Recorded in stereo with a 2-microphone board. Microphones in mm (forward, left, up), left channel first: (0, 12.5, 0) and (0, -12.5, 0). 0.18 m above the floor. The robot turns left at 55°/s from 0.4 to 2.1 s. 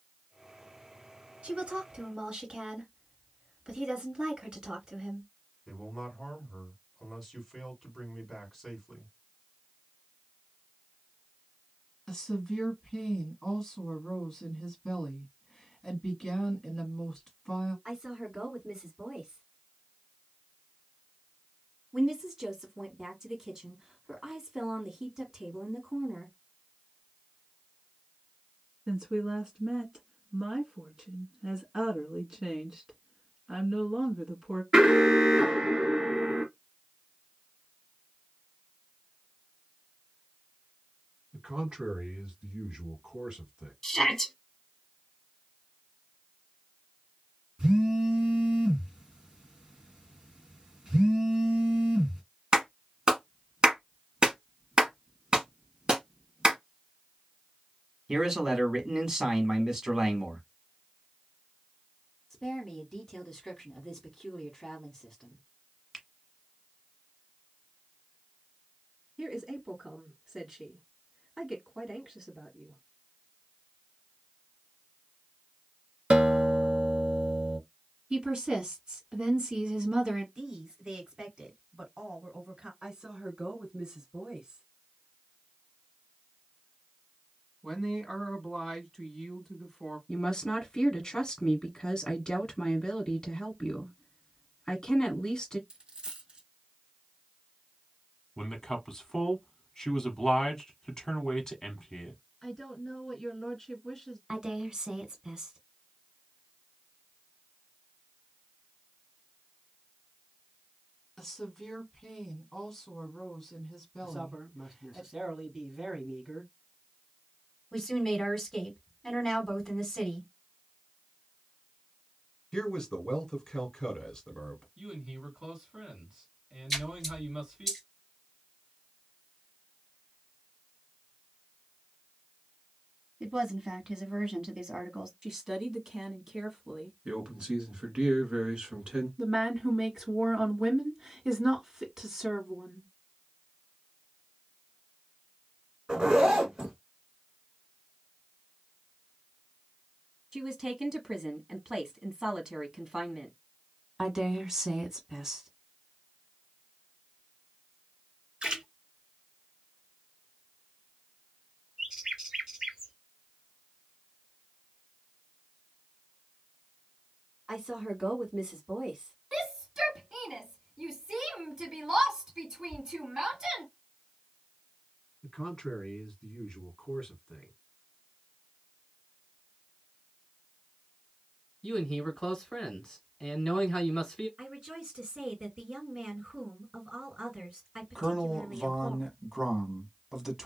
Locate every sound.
1.4 s a woman speaking: 100° right, 2 m; by 5.3 s 140° right, 2 m
5.7 s a man speaking: 5° left (ahead or behind), 1.6 m
12.1 s a woman speaking: 10° left (ahead or behind), 1.7 m
17.9 s a woman speaking: 25° right (ahead or behind), 2.5 m
21.9 s a woman speaking: 25° right (ahead or behind), 1.6 m
28.9 s a woman speaking: 30° right (ahead or behind), 1.5 m
34.7 s an alarm: 35° right (ahead or behind), 1.9 m
41.3 s a man speaking: 40° right (ahead or behind), 2 m
43.8 s a shout: 15° left (ahead or behind), 1.0 m
47.6 s a phone buzzing: 40° right (ahead or behind), 2 m
52.5 s a clap: 40° right (ahead or behind), 1.1 m
58.1 s a man speaking: 25° right (ahead or behind), 1.1 m
62.3 s a woman speaking: 10° left (ahead or behind), 1.1 m
65.9 s a finger snap: 10° left (ahead or behind), 1.2 m
69.2 s a woman speaking: 20° right (ahead or behind), 1.5 m
76.1 s a guitar: 60° right (ahead or behind), 1.3 m
78.1 s a woman speaking: 35° right (ahead or behind), 2.5 m
80.3 s a woman speaking: 40° right (ahead or behind), 1.4 m
82.8 s a woman speaking: 30° right (ahead or behind), 1.4 m
87.6 s a man speaking: centre (ahead or behind), 1.0 m
90.1 s a woman speaking: 25° left (ahead or behind), 1.4 m
95.7 s a dropped coin: 40° right (ahead or behind), 1.3 m
98.4 s a man speaking: 20° left (ahead or behind), 1.1 m
102.4 s a woman speaking: 5° left (ahead or behind), 2 m
104.3 s a woman speaking: 30° right (ahead or behind), 1.5 m
111.2 s a woman speaking: 15° left (ahead or behind), 1.2 m
114.0 s a man speaking: 20° right (ahead or behind), 1.4 m
117.7 s a woman speaking: 15° left (ahead or behind), 1.6 m
122.5 s a man speaking: 15° left (ahead or behind), 1.2 m
124.8 s a man speaking: 35° right (ahead or behind), 1.8 m
126.7 s a splash: 5° left (ahead or behind), 1.7 m
133.2 s a woman speaking: 30° right (ahead or behind), 1.1 m
135.2 s a woman speaking: 20° right (ahead or behind), 1.1 m
137.1 s a man speaking: 40° right (ahead or behind), 1.7 m
139.2 s a woman speaking: 25° right (ahead or behind), 1.5 m
145.9 s a zipper: 40° right (ahead or behind), 1.8 m
150.3 s a woman speaking: 25° right (ahead or behind), 1.0 m
154.0 s a woman speaking: 20° right (ahead or behind), 1.7 m
158.4 s a splash: 40° right (ahead or behind), 2 m
161.8 s a bird: 35° right (ahead or behind), 2 m
167.5 s a woman speaking: 35° right (ahead or behind), 2 m
169.3 s a shout: 25° right (ahead or behind), 2.0 m
175.2 s a man speaking: 20° left (ahead or behind), 1.6 m
181.6 s a man speaking: 25° left (ahead or behind), 1.5 m
184.4 s a woman speaking: 40° right (ahead or behind), 2.5 m
187.9 s a man speaking: 20° right (ahead or behind), 1.0 m